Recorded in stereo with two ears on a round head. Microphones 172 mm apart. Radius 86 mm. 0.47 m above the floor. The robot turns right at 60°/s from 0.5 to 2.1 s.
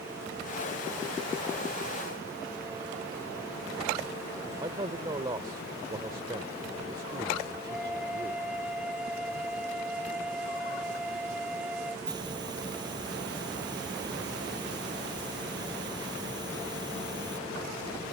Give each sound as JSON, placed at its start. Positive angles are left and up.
{"t": 4.6, "sound": "a man speaking", "side_deg": -25}
{"t": 7.7, "sound": "a flute", "side_deg": -5}
{"t": 12.1, "sound": "a hiss", "side_deg": -20}